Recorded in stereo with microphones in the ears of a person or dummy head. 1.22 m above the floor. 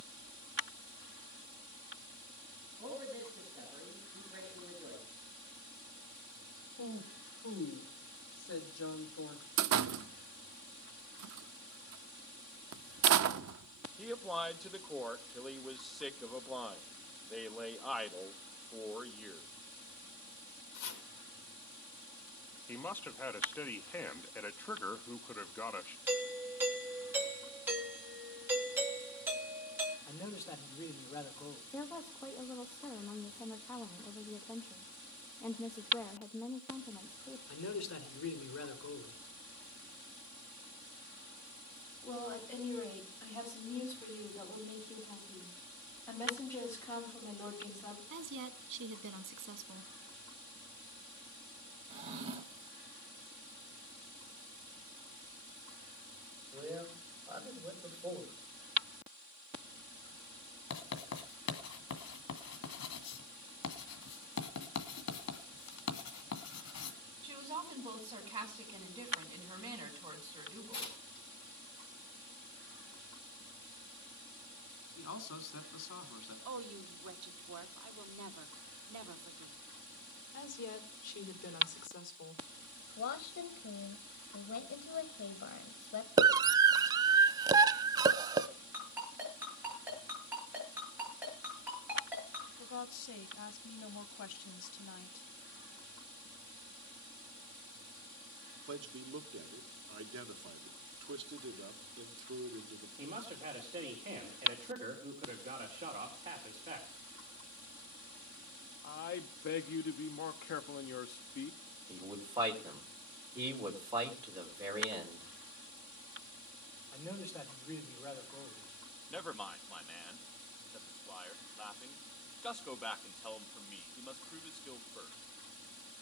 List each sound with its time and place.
2.8 s a man speaking: 20° right (ahead or behind), 7 m
6.8 s a woman speaking: 80° left, 4.5 m
9.6 s a door slam: 65° right (ahead or behind), 0.7 m
14.0 s a man speaking: centre (ahead or behind), 1.2 m
20.7 s chopping: 65° left (ahead or behind), 4.5 m
22.7 s a man speaking: 15° left (ahead or behind), 0.8 m
26.1 s a doorbell: 10° right (ahead or behind), 2 m
30.1 s a man speaking: 20° left (ahead or behind), 2 m
31.7 s a woman speaking: 15° left (ahead or behind), 1.1 m
37.5 s a man speaking: 85° left, 4 m
42.0 s a woman speaking: 15° left (ahead or behind), 7.5 m
48.1 s a woman speaking: 70° right (ahead or behind), 1.3 m
51.9 s a drawer: 40° right (ahead or behind), 0.7 m
56.5 s a man speaking: 10° right (ahead or behind), 7 m
60.7 s writing: 85° left, 2 m
67.2 s a woman speaking: 25° right (ahead or behind), 5 m
70.7 s tearing paper: 30° left (ahead or behind), 6.5 m
75.0 s a man speaking: 85° left, 2.5 m
76.5 s a woman speaking: 75° right (ahead or behind), 1.4 m
80.3 s a woman speaking: 65° left (ahead or behind), 3 m
83.0 s a woman speaking: 75° left (ahead or behind), 1.3 m
86.2 s a scream: 20° right (ahead or behind), 0.7 m
88.7 s a ringtone: 10° right (ahead or behind), 9 m
92.6 s a woman speaking: 70° left (ahead or behind), 1.2 m
98.7 s a man speaking: 60° right (ahead or behind), 1.6 m
103.0 s a man speaking: 30° right (ahead or behind), 3 m
108.8 s a man speaking: 55° left (ahead or behind), 0.6 m
111.9 s a man speaking: 20° right (ahead or behind), 4 m
116.9 s a man speaking: 15° left (ahead or behind), 3 m
119.1 s a man speaking: 5° left (ahead or behind), 1.1 m